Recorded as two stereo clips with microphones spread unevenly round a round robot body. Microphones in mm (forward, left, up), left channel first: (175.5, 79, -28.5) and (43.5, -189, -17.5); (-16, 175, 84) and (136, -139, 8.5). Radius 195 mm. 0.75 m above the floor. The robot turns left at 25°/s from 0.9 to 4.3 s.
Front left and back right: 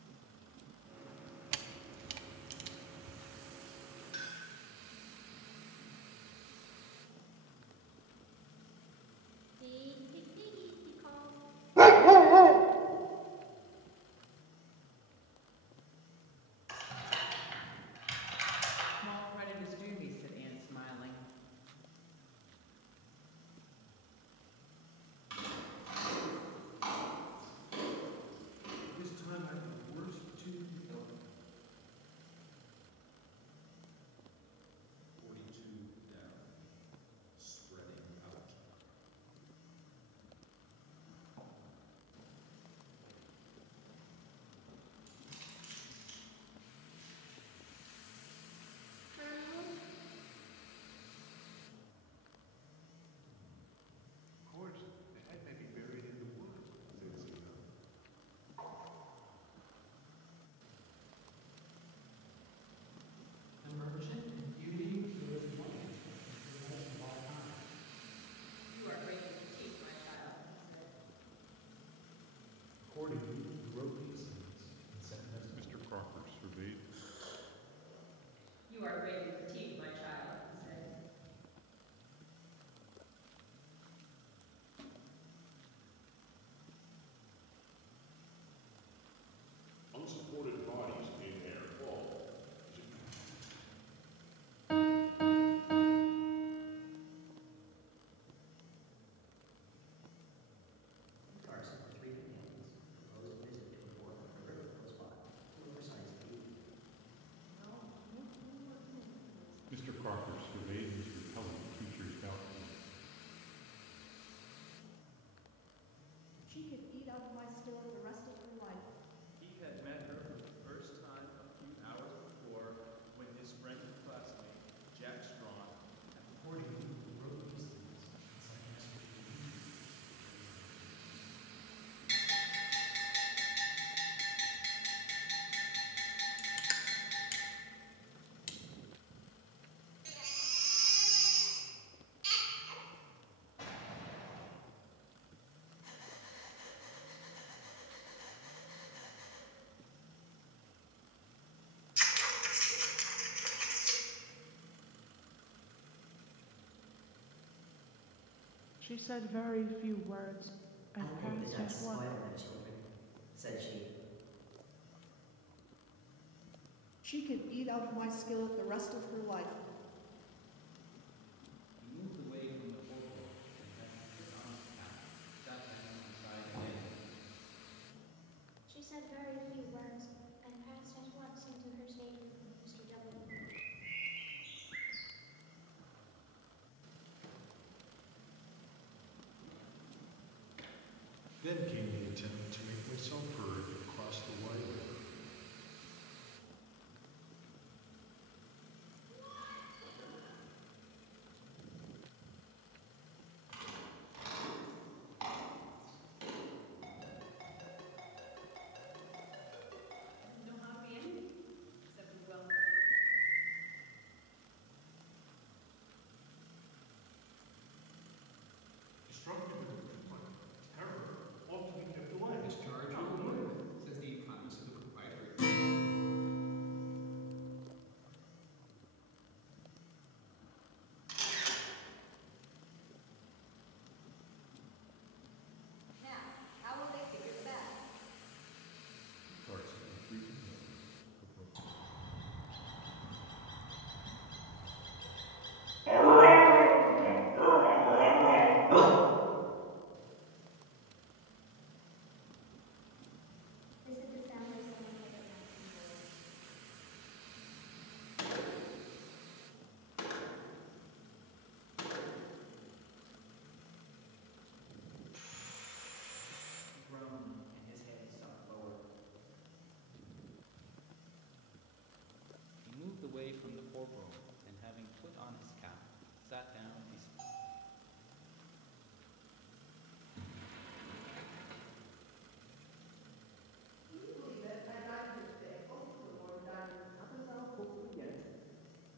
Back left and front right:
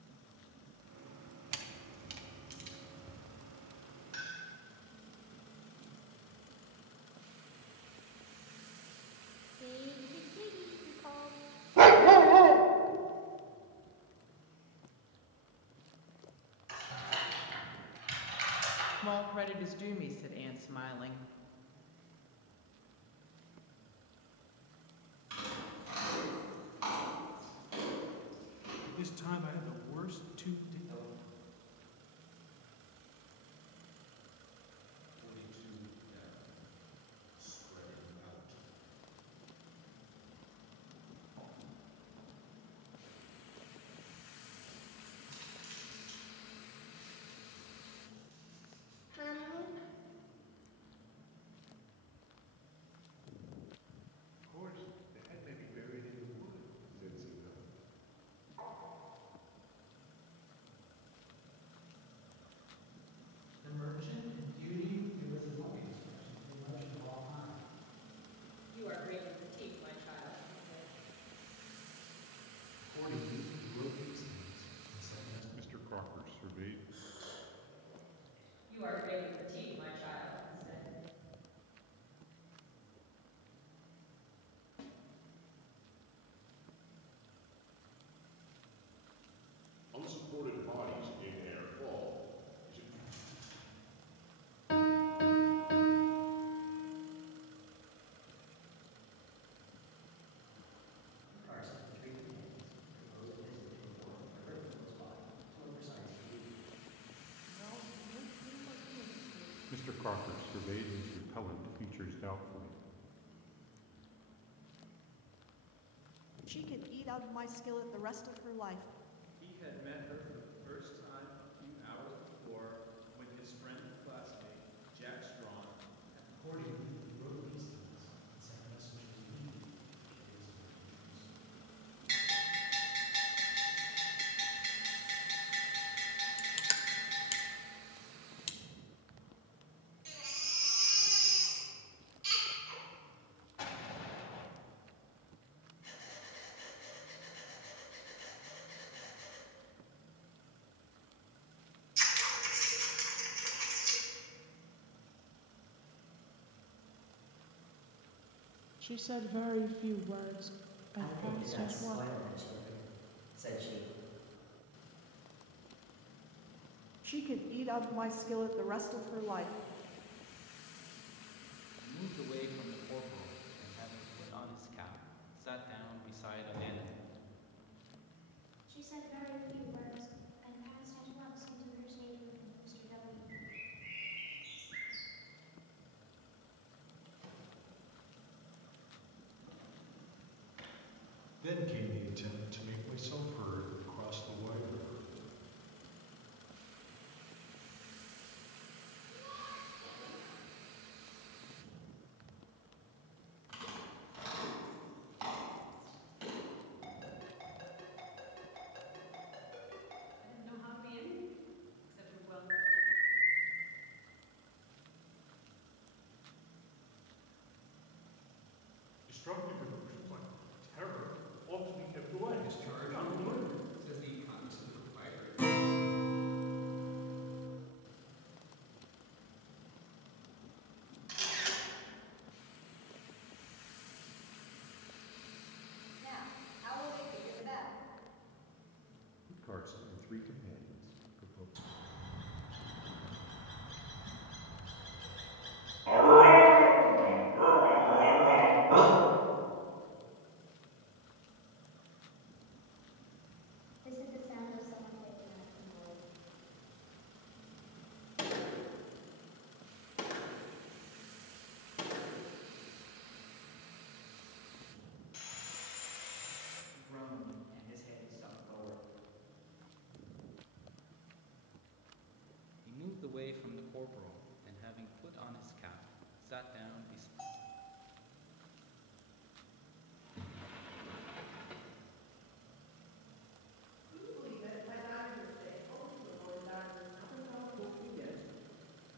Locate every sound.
1.5 s a camera shutter: 105° right, 0.5 m; by 3.2 s 145° right, 0.5 m
4.1 s a clink: 45° right, 2 m; by 4.5 s 50° right, 2 m
9.6 s a woman speaking: 145° right, 0.6 m
11.8 s a dog barking: 35° right, 0.7 m
16.7 s typing on a keyboard: 35° right, 2.5 m
19.0 s a woman speaking: 65° left, 0.5 m
25.3 s chewing: 85° right, 4 m
28.9 s a man speaking: 110° left, 0.7 m
30.9 s a microwave: 80° right, 3 m
35.2 s a man speaking: 75° right, 2 m
41.4 s footsteps: 105° right, 3 m; by 44.9 s 75° right, 1.2 m
45.1 s crumpling: 50° right, 3.5 m
49.1 s a child speaking: 155° right, 0.5 m
54.3 s a man speaking: 125° right, 1.2 m
58.6 s tapping: 105° right, 2 m
63.6 s a woman speaking: 110° right, 2.5 m
65.1 s a man speaking: 45° right, 3.5 m
68.7 s a woman speaking: 45° left, 1.9 m
72.8 s a man speaking: 160° left, 1.7 m
75.5 s a man speaking: 85° right, 0.6 m
76.9 s a gasp: 80° right, 3.5 m
78.7 s a woman speaking: 65° right, 3.5 m
84.8 s a snare drum: 140° left, 1.0 m
89.9 s a man speaking: straight ahead, 1.8 m
92.9 s a drawer: 60° right, 3 m
94.7 s a piano: 155° left, 0.6 m
101.3 s a man speaking: 80° right, 4 m
107.5 s a woman speaking: 140° right, 1.1 m
109.7 s a man speaking: 145° right, 0.7 m
116.5 s a woman speaking: 110° left, 0.5 m
119.4 s a man speaking: 100° right, 1.2 m
126.3 s a man speaking: 120° right, 2 m
132.1 s a bell: 65° right, 2.5 m
136.4 s crushing: 35° left, 0.6 m
140.1 s a baby crying: 105° right, 1.8 m
143.6 s an explosion: 140° left, 1.0 m
145.8 s breathing: 50° left, 2 m
152.0 s scissors: 30° right, 1.7 m
158.8 s a woman speaking: 15° right, 0.5 m
161.0 s a man speaking: 70° right, 3 m
167.0 s a woman speaking: 10° left, 0.9 m
171.8 s a man speaking: 120° left, 0.9 m
176.5 s knocking: 40° right, 3 m
178.7 s a woman speaking: 40° right, 2.5 m
183.3 s a bird: 70° right, 3 m
187.1 s a drawer: 60° right, 1.8 m
191.4 s a man speaking: 90° right, 1.2 m
199.1 s laughter: 70° right, 1.9 m
203.5 s chewing: 95° right, 3 m
206.8 s a ringtone: 80° right, 2.5 m
210.2 s a woman speaking: 55° right, 3 m
212.5 s an alarm: 95° right, 2.5 m
219.1 s a man speaking: 150° right, 1.5 m
222.4 s a man speaking: 110° right, 2.5 m
225.4 s a guitar: 25° left, 0.7 m
231.1 s a camera shutter: 85° right, 1.8 m
236.0 s a woman speaking: 115° right, 2.0 m
239.3 s a man speaking: 15° left, 0.8 m
241.6 s a bird: 10° right, 2 m
245.9 s a dog barking: 55° right, 3 m
252.3 s typing on a keyboard: 45° left, 2 m
258.2 s a gunshot: 40° left, 1.3 m
265.1 s sawing: 155° left, 0.9 m
266.7 s a man speaking: 95° right, 3 m
272.6 s a man speaking: 65° right, 0.5 m
277.2 s a bell: 155° right, 1.4 m
280.0 s a sliding door: 120° right, 0.6 m
283.9 s a woman speaking: 60° right, 3.5 m
287.0 s a man speaking: 15° right, 1.4 m